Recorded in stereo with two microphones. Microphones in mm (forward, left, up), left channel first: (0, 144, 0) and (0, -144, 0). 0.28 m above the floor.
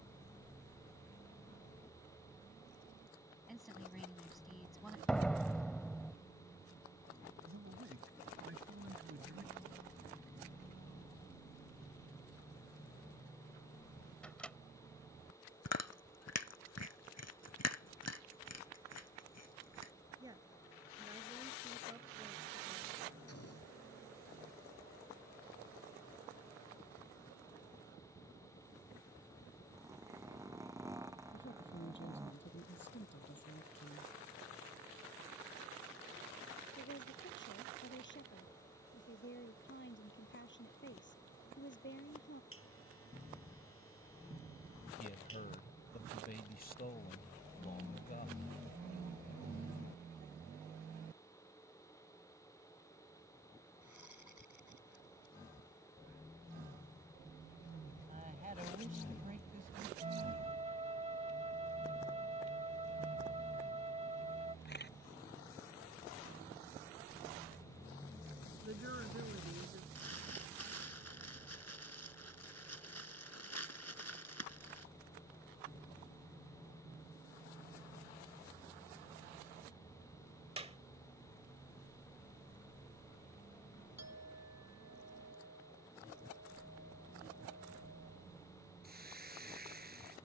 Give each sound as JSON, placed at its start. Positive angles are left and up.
{"t": 3.5, "sound": "a woman speaking", "side_deg": 0}
{"t": 5.1, "sound": "a door slam", "side_deg": 0}
{"t": 7.5, "sound": "a man speaking", "side_deg": -45}
{"t": 14.2, "sound": "a microwave", "side_deg": 5}
{"t": 15.7, "sound": "chewing", "side_deg": 60}
{"t": 20.2, "sound": "a woman speaking", "side_deg": -15}
{"t": 23.3, "sound": "an explosion", "side_deg": 55}
{"t": 29.7, "sound": "a zipper", "side_deg": -10}
{"t": 31.3, "sound": "a woman speaking", "side_deg": 40}
{"t": 36.8, "sound": "a woman speaking", "side_deg": 40}
{"t": 42.5, "sound": "a buzzer", "side_deg": 50}
{"t": 45.0, "sound": "a man speaking", "side_deg": 30}
{"t": 53.8, "sound": "a whoosh", "side_deg": 85}
{"t": 58.1, "sound": "a woman speaking", "side_deg": -25}
{"t": 60.0, "sound": "a flute", "side_deg": -25}
{"t": 64.7, "sound": "a camera shutter", "side_deg": 35}
{"t": 68.6, "sound": "a woman speaking", "side_deg": -45}
{"t": 70.0, "sound": "crumpling", "side_deg": 60}
{"t": 80.6, "sound": "a clap", "side_deg": -20}
{"t": 84.0, "sound": "a clink", "side_deg": -65}
{"t": 88.8, "sound": "a hiss", "side_deg": -35}